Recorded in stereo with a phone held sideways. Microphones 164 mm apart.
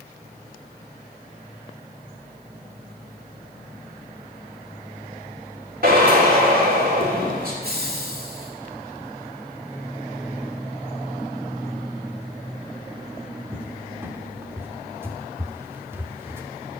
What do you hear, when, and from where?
5.8 s a drill: 60° right (ahead or behind), 2.5 m
7.6 s laughter: 75° right (ahead or behind), 2.5 m
13.5 s a cupboard door: 15° right (ahead or behind), 1.0 m